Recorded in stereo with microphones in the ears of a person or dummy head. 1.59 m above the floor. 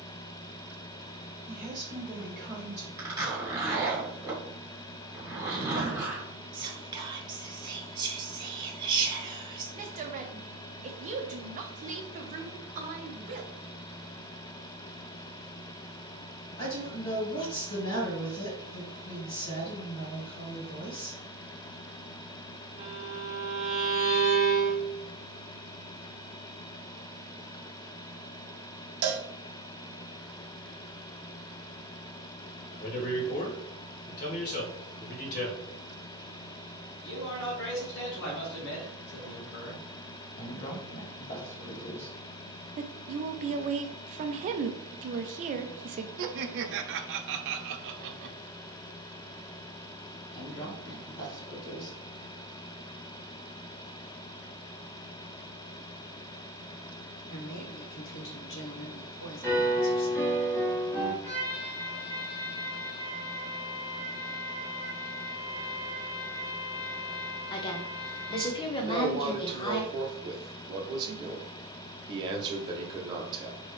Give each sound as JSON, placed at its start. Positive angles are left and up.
{"t": 1.5, "sound": "a woman speaking", "side_deg": -10, "distance_m": 1.1}
{"t": 3.0, "sound": "a zipper", "side_deg": -15, "distance_m": 2.5}
{"t": 6.5, "sound": "whispering", "side_deg": -25, "distance_m": 1.5}
{"t": 9.8, "sound": "a woman speaking", "side_deg": -35, "distance_m": 0.8}
{"t": 16.6, "sound": "a woman speaking", "side_deg": 55, "distance_m": 2.0}
{"t": 22.8, "sound": "a violin", "side_deg": -40, "distance_m": 1.2}
{"t": 29.0, "sound": "a cowbell", "side_deg": -70, "distance_m": 0.7}
{"t": 32.7, "sound": "a man speaking", "side_deg": 45, "distance_m": 2.0}
{"t": 37.0, "sound": "a man speaking", "side_deg": 60, "distance_m": 1.1}
{"t": 40.4, "sound": "a woman speaking", "side_deg": 40, "distance_m": 1.1}
{"t": 42.8, "sound": "a woman speaking", "side_deg": -40, "distance_m": 0.5}
{"t": 46.2, "sound": "laughter", "side_deg": -70, "distance_m": 0.8}
{"t": 50.3, "sound": "a woman speaking", "side_deg": 40, "distance_m": 2.0}
{"t": 57.3, "sound": "a woman speaking", "side_deg": 70, "distance_m": 0.8}
{"t": 59.4, "sound": "a piano", "side_deg": 20, "distance_m": 2.5}
{"t": 61.2, "sound": "a trumpet", "side_deg": 10, "distance_m": 1.0}
{"t": 67.5, "sound": "a woman speaking", "side_deg": 25, "distance_m": 0.7}
{"t": 68.8, "sound": "a man speaking", "side_deg": -30, "distance_m": 0.9}